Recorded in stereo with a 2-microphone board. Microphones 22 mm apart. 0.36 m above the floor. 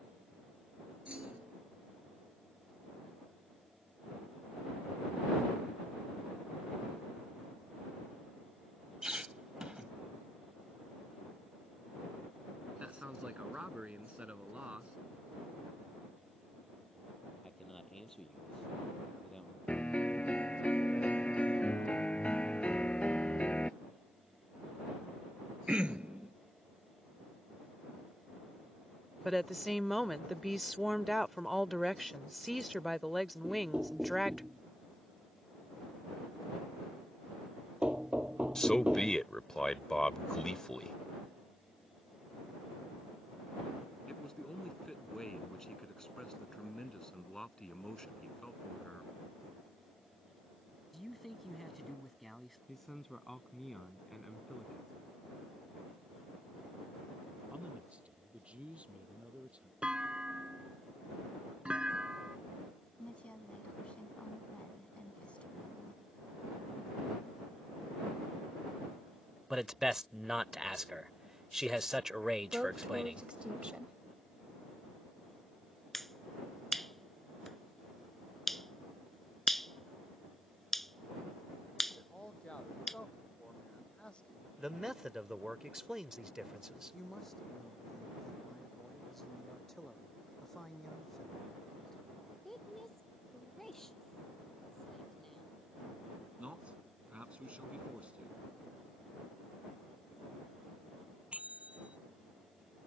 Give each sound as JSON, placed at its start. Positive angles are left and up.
{"t": 1.1, "sound": "a clunk", "side_deg": -80}
{"t": 9.0, "sound": "a squeak", "side_deg": -45}
{"t": 12.8, "sound": "a man speaking", "side_deg": -70}
{"t": 17.4, "sound": "a man speaking", "side_deg": 20}
{"t": 19.7, "sound": "a piano", "side_deg": 70}
{"t": 25.7, "sound": "throat clearing", "side_deg": -60}
{"t": 29.2, "sound": "a woman speaking", "side_deg": 0}
{"t": 33.4, "sound": "knocking", "side_deg": -60}
{"t": 38.5, "sound": "a man speaking", "side_deg": 35}
{"t": 44.1, "sound": "a man speaking", "side_deg": 30}
{"t": 50.9, "sound": "a man speaking", "side_deg": 5}
{"t": 52.7, "sound": "a man speaking", "side_deg": 10}
{"t": 57.5, "sound": "a man speaking", "side_deg": -70}
{"t": 59.8, "sound": "a clunk", "side_deg": -55}
{"t": 63.0, "sound": "a woman speaking", "side_deg": 65}
{"t": 69.5, "sound": "a man speaking", "side_deg": -20}
{"t": 72.5, "sound": "a woman speaking", "side_deg": -55}
{"t": 75.9, "sound": "a finger snap", "side_deg": 10}
{"t": 82.0, "sound": "a man speaking", "side_deg": 45}
{"t": 84.6, "sound": "a man speaking", "side_deg": -25}
{"t": 86.9, "sound": "a man speaking", "side_deg": 15}
{"t": 92.5, "sound": "a woman speaking", "side_deg": 15}
{"t": 96.4, "sound": "a man speaking", "side_deg": -70}
{"t": 101.3, "sound": "a bell", "side_deg": -65}